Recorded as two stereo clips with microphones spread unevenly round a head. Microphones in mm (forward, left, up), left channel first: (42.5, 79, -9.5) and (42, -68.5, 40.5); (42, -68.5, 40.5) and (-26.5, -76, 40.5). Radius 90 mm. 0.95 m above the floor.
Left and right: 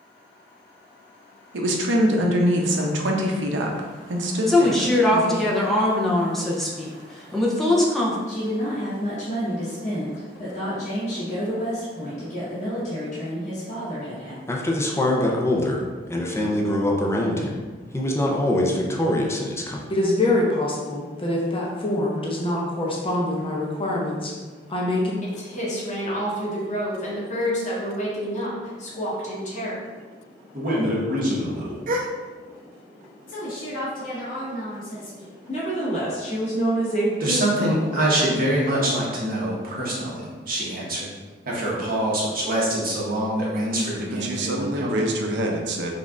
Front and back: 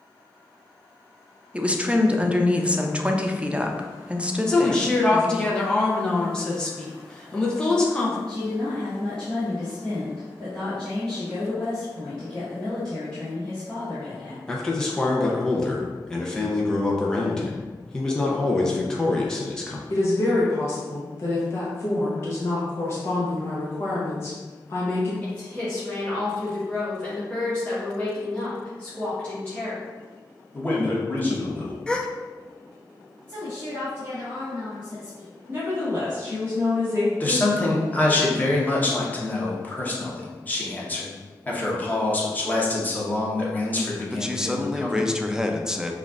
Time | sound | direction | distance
1.5 | a woman speaking | 100° right | 0.6 m
4.5 | a woman speaking | 65° left | 0.6 m
8.3 | a woman speaking | 85° left | 1.2 m
14.5 | a man speaking | 80° left | 0.5 m
19.9 | a woman speaking | 55° left | 0.7 m
25.2 | a woman speaking | 80° left | 1.1 m
30.5 | a man speaking | 55° right | 1.3 m
31.9 | a gasp | 70° right | 0.5 m
33.3 | a woman speaking | 120° left | 1.3 m
35.5 | a woman speaking | 125° left | 1.4 m
37.2 | a man speaking | 60° right | 1.2 m
44.1 | a man speaking | 90° right | 0.5 m